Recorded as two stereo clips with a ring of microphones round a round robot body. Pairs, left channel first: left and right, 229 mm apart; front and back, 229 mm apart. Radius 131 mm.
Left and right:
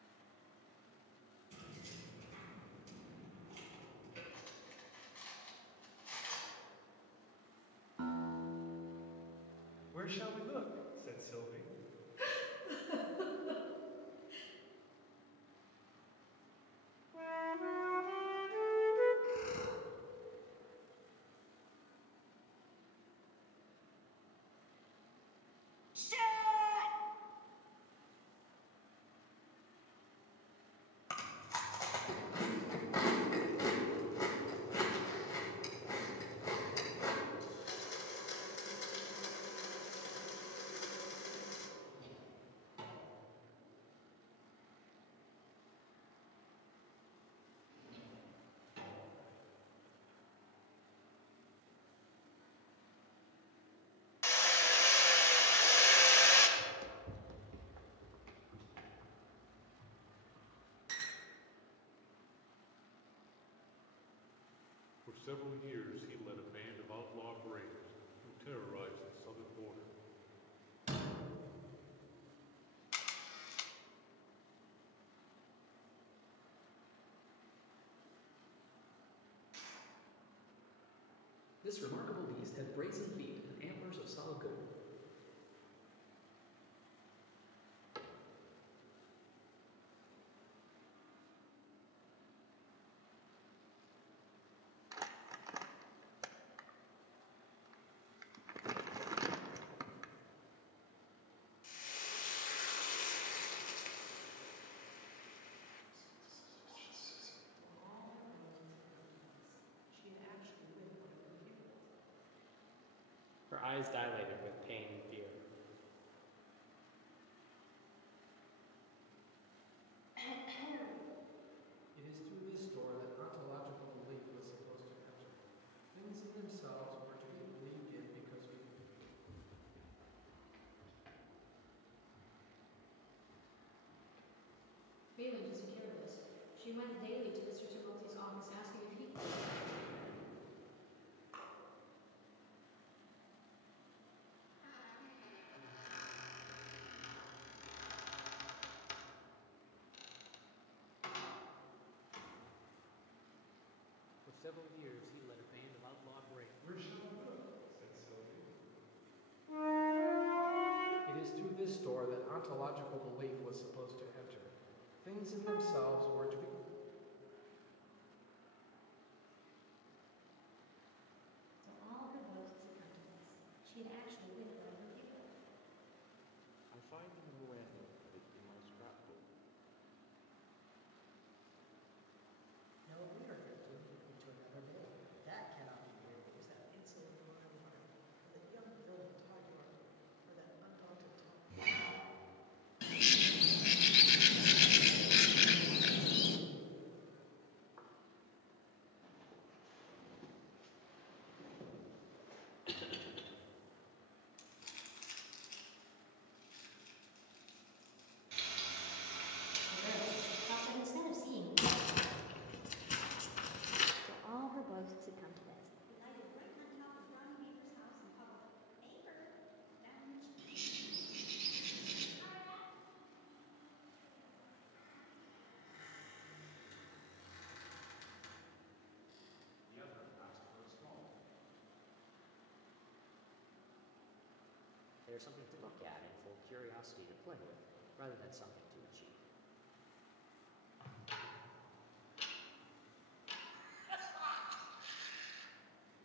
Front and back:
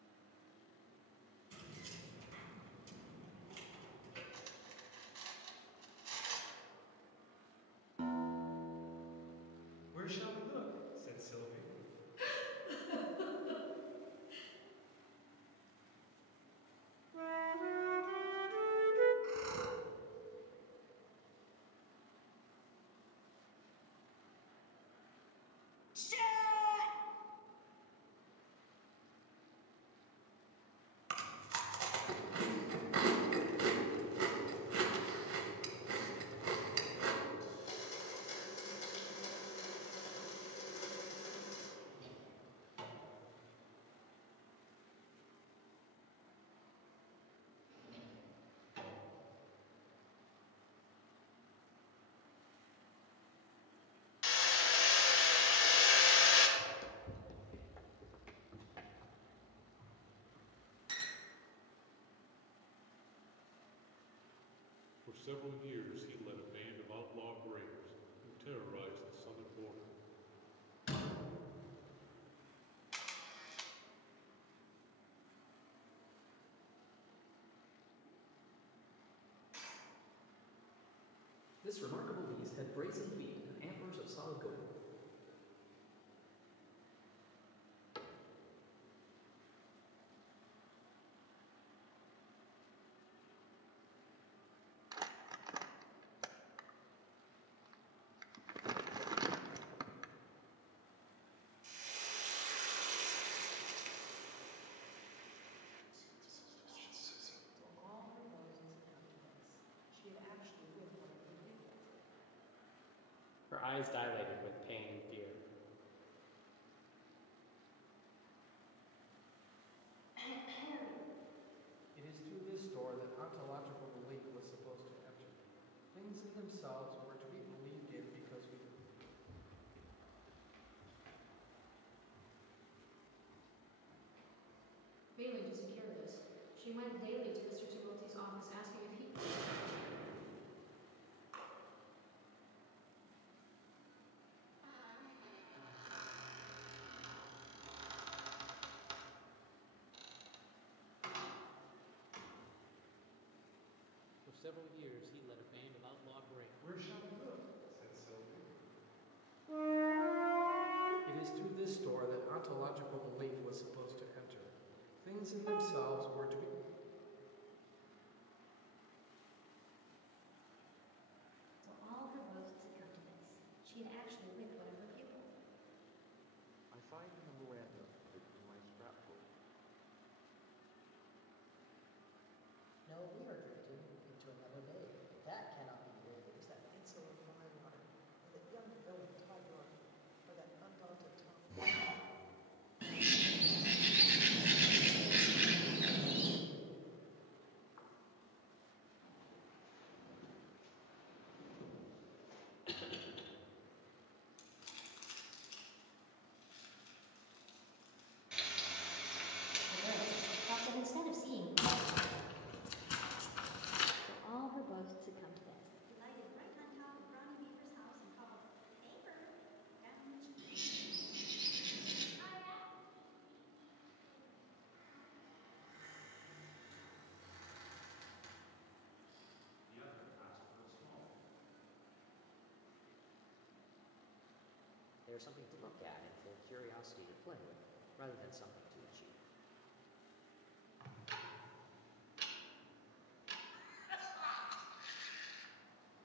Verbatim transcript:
Where shall we look? Said Sylvie. For several years he led a band of outlaw braves who terrorized the southern border. This remarkable beast had brazen feet and antlers of solid gold. While all her relatives had come to Venice, she had actually whipped one of her pupils. Her eyes dilated with pain and fear. It is through this door that ontological belief was supposed to enter. Things in themselves were to be believed in because we believed. Failing to secure this, she went daily to Mister Tumulty's office asking if he could. For several years he led a band of outlaw braves. Where shall we look? Said Sylvie. It is through this door that ontological belief was supposed to enter. Things in themselves were to be... While all her relatives had come to Venice, she had actually whipped one of her pupils. I find a memorandum of it in my scrapbook. No, we are drifting into another day. That cannot be Graves, that insolent Bywater, or that young villain Todyor, or that undaunted Tom. The girl thought that instead of seeing... So all her ghosts had come to Venice. He lighted right on top of Brownie Beaver's house and called, "Paper!" down the street. The other asked for a smoke. There's something to look at and full curiosity to play with, rather than something to achieve.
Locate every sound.
1.5 s keys jangling: 155° right, 3 m
4.3 s cutlery clinking: 175° left, 1.6 m
8.0 s a guitar: 120° right, 1.5 m
9.9 s a man speaking: 10° left, 2.5 m
12.2 s a giggle: 10° left, 4 m
17.1 s a flute: 175° left, 1.0 m
19.2 s breathing: 150° left, 1.0 m
25.9 s a shout: 15° right, 1.7 m
31.1 s chewing: 165° left, 1.4 m
37.4 s a blender: 60° left, 2.5 m
41.8 s a drawer: 165° right, 2.5 m
47.7 s a drawer: 145° right, 3 m
54.2 s hammering: 15° left, 1.3 m
56.6 s running footsteps: 25° right, 1.5 m; by 60.5 s 125° right, 4 m
60.9 s a clink: 110° right, 1.8 m
65.1 s a man speaking: 165° left, 1.2 m
70.9 s a door slam: 30° right, 5 m
72.9 s a camera shutter: 90° left, 0.8 m
79.5 s a dropped coin: 100° right, 3.5 m
81.6 s a man speaking: 70° left, 1.3 m
88.0 s a cupboard door: 40° right, 1.2 m
94.9 s crumpling: 140° right, 0.5 m
101.6 s frying: 135° left, 0.8 m
105.9 s whispering: 175° left, 3.5 m
107.6 s a woman speaking: 110° right, 3.5 m
113.5 s a man speaking: 50° right, 0.9 m
120.2 s throat clearing: 40° left, 2.5 m
122.0 s a man speaking: 95° right, 1.9 m
128.8 s running footsteps: 160° right, 3 m; by 134.7 s 150° left, 4 m
135.2 s a woman speaking: 145° left, 4 m
139.2 s a gunshot: 165° left, 1.4 m
141.3 s a splash: 170° right, 4.5 m
144.6 s a squeak: 125° left, 1.0 m
151.0 s a cupboard door: 135° left, 1.9 m
154.3 s a man speaking: 150° left, 0.8 m
156.6 s a man speaking: 105° right, 2.5 m
159.5 s a flute: 100° left, 4.5 m
161.1 s a man speaking: 175° left, 1.5 m
165.5 s a piano: 110° right, 3.5 m
171.6 s a woman speaking: 140° right, 2.5 m
176.7 s a woman speaking: 120° left, 0.9 m
182.9 s a man speaking: 65° right, 2.0 m
186.3 s a woman speaking: 110° right, 2 m
191.5 s a guitar: 105° right, 1.8 m
192.8 s a bird: 100° left, 0.9 m
197.8 s footsteps: 10° right, 2.5 m; by 202.4 s 10° left, 5.5 m
202.7 s a cough: 45° left, 1.4 m
204.4 s crumpling: 35° left, 2.5 m
208.3 s frying: 95° right, 2 m
209.7 s a woman speaking: 115° right, 3 m
211.6 s crumpling: 30° left, 0.8 m
214.1 s a woman speaking: 35° right, 0.8 m
215.9 s a woman speaking: 150° left, 3 m
220.4 s a bird: 110° right, 1.8 m
222.2 s a child speaking: 160° left, 4 m
224.7 s a squeak: 110° left, 3 m
229.7 s a man speaking: 20° left, 5 m
235.1 s a man speaking: 45° right, 0.8 m
240.8 s ticking: 150° left, 1.5 m
243.5 s a cough: 30° right, 1.9 m